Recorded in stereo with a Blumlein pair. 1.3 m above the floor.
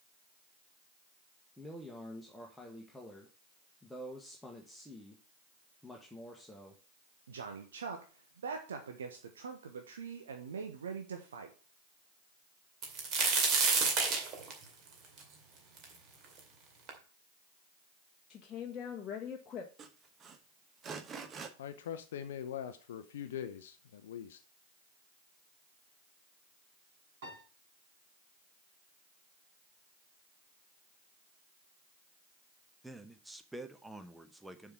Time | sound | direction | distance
1.6 | a man speaking | 5° left | 1.3 m
7.3 | a man speaking | 65° right | 1.0 m
12.8 | a crack | 35° right | 2 m
18.3 | a woman speaking | 25° left | 1.0 m
19.8 | sawing | 25° right | 1.0 m
21.6 | a man speaking | 60° left | 0.6 m
27.2 | a piano | 55° right | 4.5 m
32.8 | a man speaking | 5° right | 0.9 m